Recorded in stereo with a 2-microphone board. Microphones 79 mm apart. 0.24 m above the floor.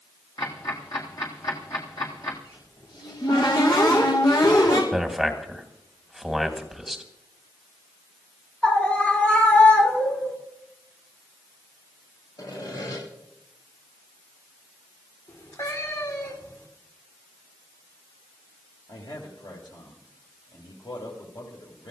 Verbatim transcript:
Benefactor, philanthropist. I have it, cried Tom, and he caught up a bucket of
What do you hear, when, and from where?
0.4 s ticking: 50° left (ahead or behind), 2 m
2.3 s a cupboard door: 85° left, 6.5 m
4.9 s a man speaking: 5° right (ahead or behind), 1.5 m
8.6 s a scream: 15° left (ahead or behind), 4 m
12.4 s sawing: 55° left (ahead or behind), 10 m
15.3 s a cat meowing: 55° left (ahead or behind), 4.5 m
18.9 s a man speaking: 65° left (ahead or behind), 6 m